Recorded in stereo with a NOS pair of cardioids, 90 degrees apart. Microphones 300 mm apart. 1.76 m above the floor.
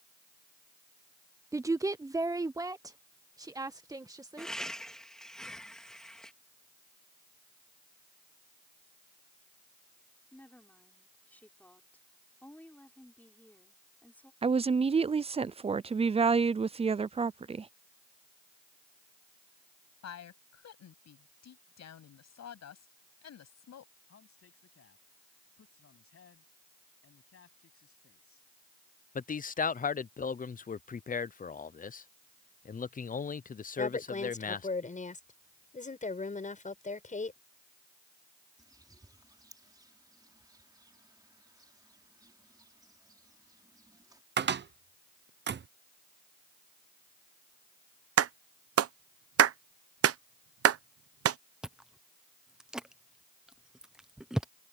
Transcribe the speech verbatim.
Did you get very wet? She asked anxiously. Never mind, she thought. Only let him be here. And so I was immediately sent for to be valued with the other property. Fire couldn't be deep down in the sawdust and the smoke. Hans takes the cap, puts it on his head, and the calf kicks his face. But these stout-hearted pilgrims were prepared for all this, and looking only to the service Robert of their master. Robert glanced upward and asked, "Isn't there room enough up there, Kate?"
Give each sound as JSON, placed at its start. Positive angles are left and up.
{"t": 1.5, "sound": "a woman speaking", "azimuth_deg": -10}
{"t": 4.4, "sound": "laughter", "azimuth_deg": 0}
{"t": 10.3, "sound": "a woman speaking", "azimuth_deg": 5}
{"t": 14.4, "sound": "a woman speaking", "azimuth_deg": -20}
{"t": 20.0, "sound": "a woman speaking", "azimuth_deg": 60}
{"t": 24.1, "sound": "a man speaking", "azimuth_deg": 45}
{"t": 29.1, "sound": "a man speaking", "azimuth_deg": 25}
{"t": 33.8, "sound": "a woman speaking", "azimuth_deg": 25}
{"t": 38.6, "sound": "a bird", "azimuth_deg": -15}
{"t": 44.4, "sound": "a cupboard door", "azimuth_deg": -35}
{"t": 48.2, "sound": "a clap", "azimuth_deg": -55}
{"t": 51.6, "sound": "chewing", "azimuth_deg": -5}